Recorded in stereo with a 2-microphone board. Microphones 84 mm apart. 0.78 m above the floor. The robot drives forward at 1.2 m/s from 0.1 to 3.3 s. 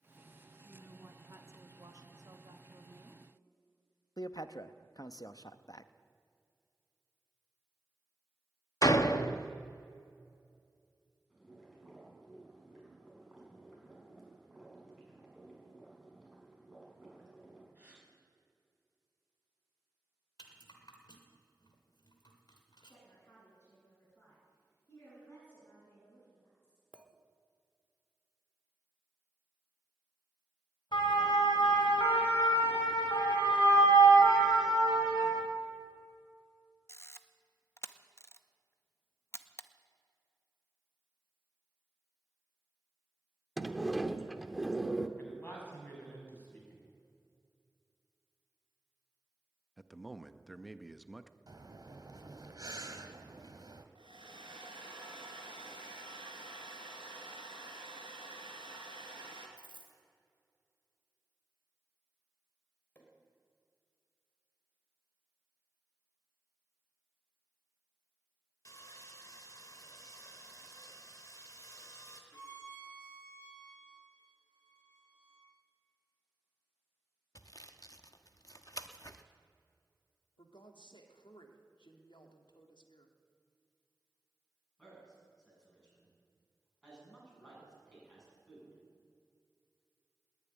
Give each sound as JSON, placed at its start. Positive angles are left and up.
{"t": 0.6, "sound": "a woman speaking", "side_deg": -25, "distance_m": 2.5}
{"t": 4.2, "sound": "a man speaking", "side_deg": 50, "distance_m": 0.6}
{"t": 8.8, "sound": "a door slam", "side_deg": 45, "distance_m": 0.7}
{"t": 11.3, "sound": "boiling", "side_deg": -5, "distance_m": 5.5}
{"t": 17.8, "sound": "a gasp", "side_deg": -20, "distance_m": 6.0}
{"t": 20.4, "sound": "a rattle", "side_deg": 60, "distance_m": 1.9}
{"t": 22.8, "sound": "a woman speaking", "side_deg": 25, "distance_m": 7.0}
{"t": 26.9, "sound": "a clink", "side_deg": 10, "distance_m": 1.1}
{"t": 30.9, "sound": "a siren", "side_deg": 70, "distance_m": 3.0}
{"t": 36.9, "sound": "a camera shutter", "side_deg": 30, "distance_m": 0.6}
{"t": 43.6, "sound": "a sliding door", "side_deg": -5, "distance_m": 0.9}
{"t": 45.2, "sound": "a man speaking", "side_deg": 20, "distance_m": 5.5}
{"t": 49.8, "sound": "a man speaking", "side_deg": 0, "distance_m": 0.6}
{"t": 51.5, "sound": "breathing", "side_deg": -50, "distance_m": 1.1}
{"t": 54.0, "sound": "a hair dryer", "side_deg": -80, "distance_m": 2.5}
{"t": 59.6, "sound": "a dropped coin", "side_deg": 75, "distance_m": 2.0}
{"t": 63.0, "sound": "a pop", "side_deg": 25, "distance_m": 3.0}
{"t": 68.7, "sound": "sawing", "side_deg": 40, "distance_m": 1.6}
{"t": 72.3, "sound": "a violin", "side_deg": 30, "distance_m": 5.0}
{"t": 77.3, "sound": "sawing", "side_deg": 45, "distance_m": 0.7}
{"t": 80.4, "sound": "a woman speaking", "side_deg": 70, "distance_m": 1.6}
{"t": 84.8, "sound": "a man speaking", "side_deg": 10, "distance_m": 8.0}